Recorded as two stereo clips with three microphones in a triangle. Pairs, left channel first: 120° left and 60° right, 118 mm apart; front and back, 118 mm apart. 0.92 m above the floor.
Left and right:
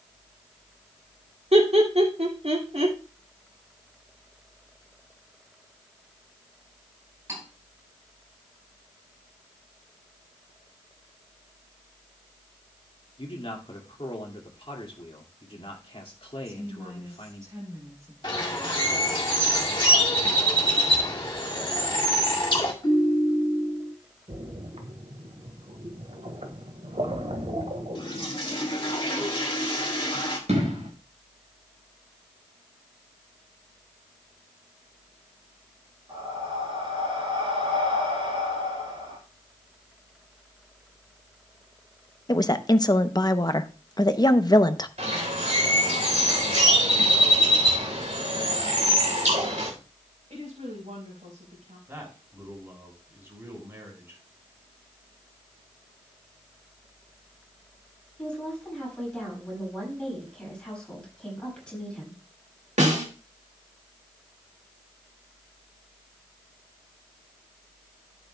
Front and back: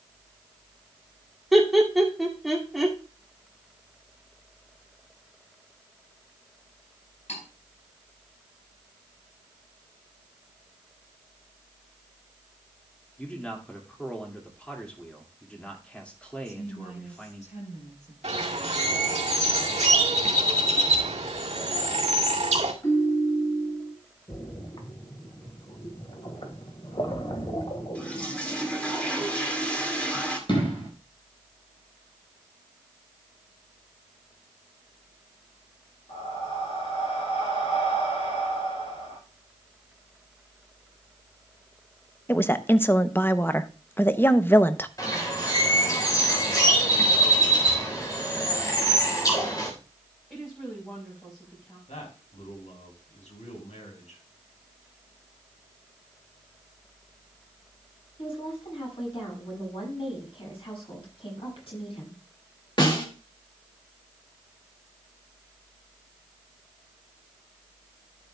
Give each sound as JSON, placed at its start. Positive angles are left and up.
{"t": 1.5, "sound": "laughter", "azimuth_deg": -90, "distance_m": 2.0}
{"t": 7.3, "sound": "cutlery clinking", "azimuth_deg": 5, "distance_m": 5.0}
{"t": 13.2, "sound": "a man speaking", "azimuth_deg": 80, "distance_m": 2.0}
{"t": 16.4, "sound": "a woman speaking", "azimuth_deg": 5, "distance_m": 8.5}
{"t": 18.2, "sound": "a bird", "azimuth_deg": 165, "distance_m": 2.5}
{"t": 22.8, "sound": "a ringtone", "azimuth_deg": 60, "distance_m": 7.5}
{"t": 24.3, "sound": "a splash", "azimuth_deg": -40, "distance_m": 1.6}
{"t": 27.9, "sound": "a toilet flushing", "azimuth_deg": 80, "distance_m": 2.0}
{"t": 30.5, "sound": "an explosion", "azimuth_deg": -40, "distance_m": 4.5}
{"t": 36.1, "sound": "breathing", "azimuth_deg": -25, "distance_m": 3.5}
{"t": 42.3, "sound": "a woman speaking", "azimuth_deg": 70, "distance_m": 0.7}
{"t": 45.0, "sound": "a bird", "azimuth_deg": -60, "distance_m": 3.5}
{"t": 50.3, "sound": "a woman speaking", "azimuth_deg": -70, "distance_m": 5.0}
{"t": 51.9, "sound": "a man speaking", "azimuth_deg": 10, "distance_m": 4.5}
{"t": 58.2, "sound": "a woman speaking", "azimuth_deg": 35, "distance_m": 7.0}
{"t": 62.8, "sound": "a snare drum", "azimuth_deg": -50, "distance_m": 1.8}